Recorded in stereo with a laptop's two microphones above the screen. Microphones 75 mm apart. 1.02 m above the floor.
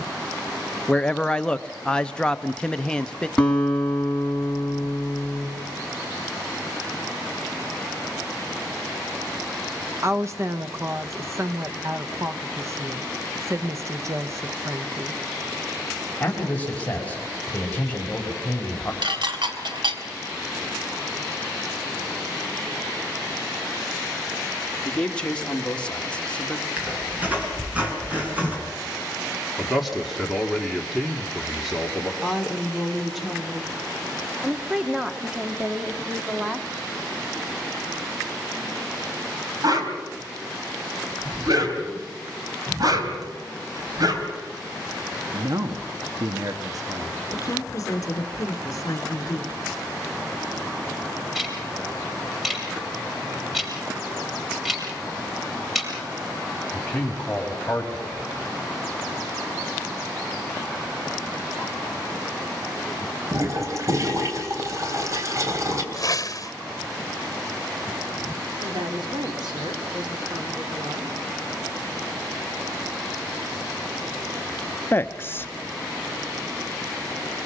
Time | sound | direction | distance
0.9 | a man speaking | 10° left (ahead or behind) | 0.9 m
3.4 | a guitar | 15° left (ahead or behind) | 4.5 m
10.0 | a woman speaking | 40° right (ahead or behind) | 0.7 m
16.2 | a man speaking | 20° left (ahead or behind) | 4.5 m
19.0 | dishes clattering | 80° right | 1.9 m
24.9 | a man speaking | 15° left (ahead or behind) | 2.5 m
26.8 | a squeak | 20° right (ahead or behind) | 5 m
29.6 | a man speaking | centre (ahead or behind) | 2 m
32.2 | a woman speaking | centre (ahead or behind) | 3 m
34.4 | a woman speaking | 10° right (ahead or behind) | 1.7 m
39.6 | a whoosh | 55° right (ahead or behind) | 3.5 m
45.3 | a man speaking | 50° right (ahead or behind) | 1.4 m
47.3 | a woman speaking | 45° left (ahead or behind) | 4 m
51.4 | ticking | centre (ahead or behind) | 8 m
56.7 | a man speaking | 10° left (ahead or behind) | 6 m
63.3 | a toilet flushing | 45° right (ahead or behind) | 3.5 m
65.9 | a whoosh | 50° left (ahead or behind) | 1.0 m
68.6 | a woman speaking | 70° right (ahead or behind) | 3.5 m
74.9 | a man speaking | 30° left (ahead or behind) | 0.8 m